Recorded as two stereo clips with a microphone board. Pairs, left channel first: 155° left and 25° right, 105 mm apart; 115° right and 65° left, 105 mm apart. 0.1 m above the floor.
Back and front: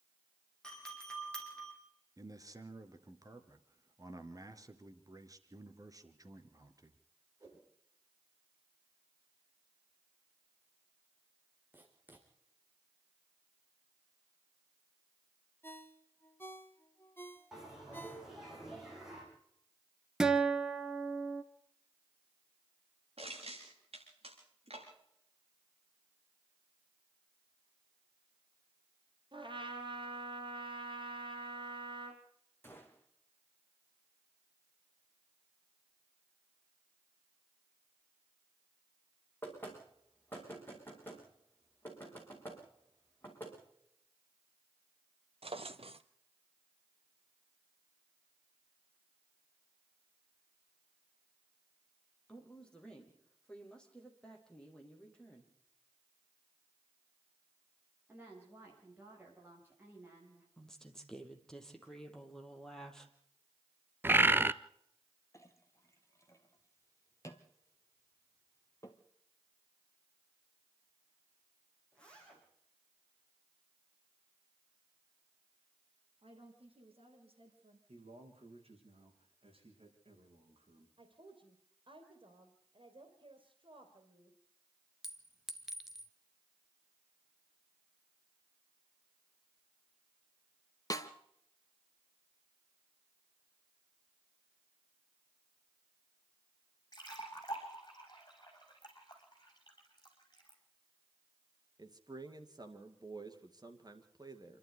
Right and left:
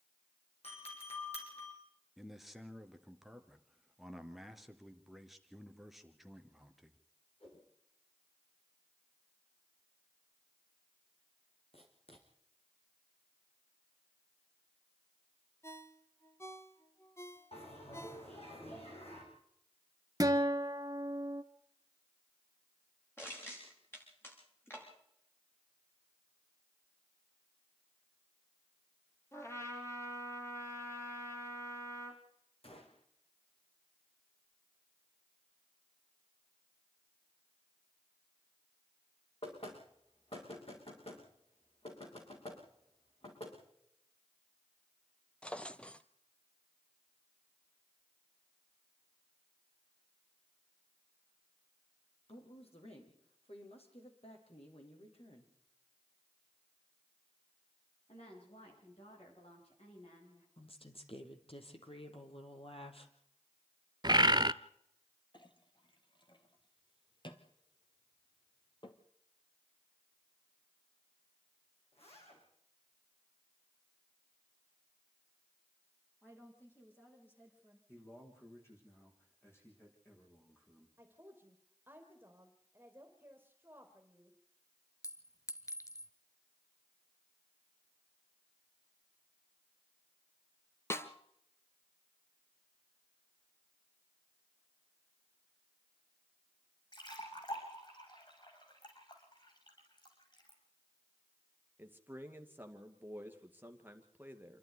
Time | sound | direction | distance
0.6 | a doorbell | 120° right | 5.5 m
2.2 | a man speaking | 20° right | 1.7 m
7.4 | a whoosh | 85° right | 9.5 m
11.7 | writing | 95° right | 3.5 m
15.6 | a ringtone | 150° right | 1.0 m
17.5 | a bell | 110° right | 6.5 m
20.2 | a guitar | 55° left | 1.2 m
23.2 | crushing | 45° right | 8 m
29.3 | a trumpet | 50° right | 3.5 m
32.6 | a gunshot | 135° right | 2.5 m
39.4 | knocking | 135° right | 6.5 m
45.4 | a drawer | 35° right | 0.8 m
52.3 | a woman speaking | 120° right | 5 m
58.1 | a woman speaking | 95° right | 10 m
60.6 | a woman speaking | 120° right | 3 m
64.0 | a bird | 40° left | 0.6 m
65.3 | a clink | 145° right | 1.8 m
71.9 | a zipper | 120° right | 6 m
76.2 | a woman speaking | 45° right | 5 m
77.9 | a man speaking | 50° right | 6 m
81.0 | a woman speaking | straight ahead | 3 m
85.0 | a clink | 105° right | 1.2 m
90.9 | a snare drum | 165° right | 1.1 m
96.9 | a splash | 150° right | 6 m
101.8 | a man speaking | 5° left | 2 m